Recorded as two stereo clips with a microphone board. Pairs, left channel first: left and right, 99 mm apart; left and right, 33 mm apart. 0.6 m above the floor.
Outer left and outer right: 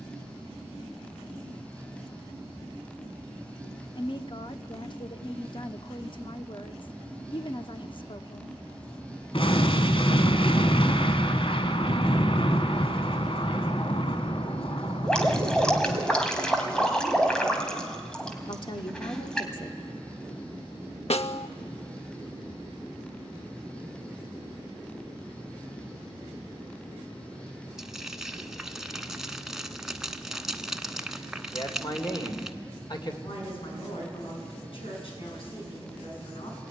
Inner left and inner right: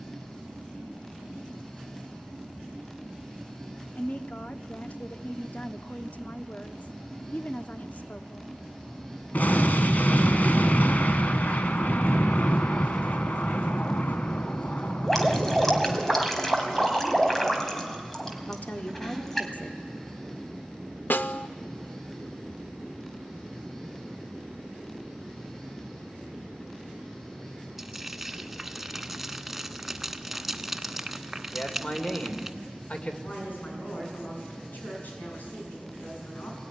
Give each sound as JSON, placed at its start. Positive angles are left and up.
{"t": 4.0, "sound": "a woman speaking", "side_deg": 50, "distance_m": 0.9}
{"t": 9.3, "sound": "an explosion", "side_deg": 60, "distance_m": 1.4}
{"t": 15.0, "sound": "dripping", "side_deg": 10, "distance_m": 2.5}
{"t": 18.5, "sound": "a woman speaking", "side_deg": 50, "distance_m": 1.6}
{"t": 21.1, "sound": "a snare drum", "side_deg": 75, "distance_m": 0.7}
{"t": 27.8, "sound": "frying", "side_deg": -5, "distance_m": 1.0}
{"t": 31.5, "sound": "a man speaking", "side_deg": 45, "distance_m": 2.5}
{"t": 33.2, "sound": "a woman speaking", "side_deg": 60, "distance_m": 7.5}